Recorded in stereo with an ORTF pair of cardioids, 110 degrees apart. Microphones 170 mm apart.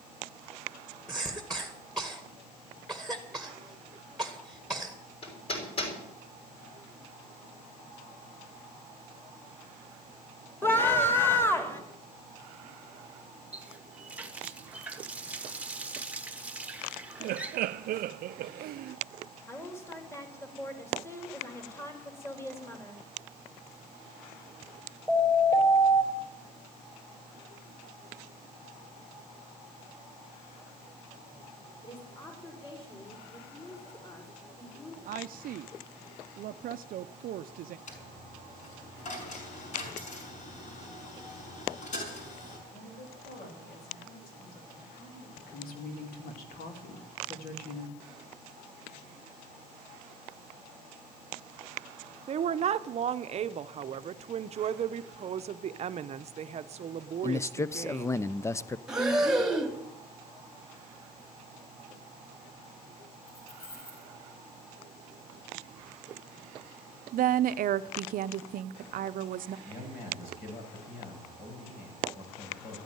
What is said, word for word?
I will start back to the fort as soon as I have talked with Sylvia's mother. His observation reveals to us that I see. La Presto forced his... Consuming too much toffee, said Georgina. They were not long able, however, to enjoy the repose of the eminence they had so laboriously and the strips gained. Of linen thus prepared. Then Eric began to think that Ira was not...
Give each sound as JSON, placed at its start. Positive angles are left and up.
{"t": 1.1, "sound": "a cough", "azimuth_deg": 5, "distance_m": 2.0}
{"t": 5.2, "sound": "hammering", "azimuth_deg": 35, "distance_m": 5.5}
{"t": 10.6, "sound": "a scream", "azimuth_deg": 10, "distance_m": 3.0}
{"t": 13.5, "sound": "a running tap", "azimuth_deg": -10, "distance_m": 1.3}
{"t": 17.2, "sound": "laughter", "azimuth_deg": -60, "distance_m": 0.5}
{"t": 19.5, "sound": "a woman speaking", "azimuth_deg": 15, "distance_m": 3.0}
{"t": 25.1, "sound": "a siren", "azimuth_deg": 20, "distance_m": 4.5}
{"t": 31.8, "sound": "a woman speaking", "azimuth_deg": 30, "distance_m": 5.5}
{"t": 35.0, "sound": "a woman speaking", "azimuth_deg": -55, "distance_m": 0.6}
{"t": 37.9, "sound": "a dropped coin", "azimuth_deg": 45, "distance_m": 6.0}
{"t": 42.7, "sound": "a woman speaking", "azimuth_deg": 65, "distance_m": 7.5}
{"t": 45.4, "sound": "a woman speaking", "azimuth_deg": 60, "distance_m": 2.5}
{"t": 52.3, "sound": "a woman speaking", "azimuth_deg": -40, "distance_m": 0.8}
{"t": 57.2, "sound": "a man speaking", "azimuth_deg": 15, "distance_m": 0.6}
{"t": 58.9, "sound": "breathing", "azimuth_deg": -5, "distance_m": 2.0}
{"t": 63.3, "sound": "keys jangling", "azimuth_deg": 65, "distance_m": 6.0}
{"t": 67.1, "sound": "a woman speaking", "azimuth_deg": -55, "distance_m": 0.7}
{"t": 69.7, "sound": "a man speaking", "azimuth_deg": 65, "distance_m": 6.5}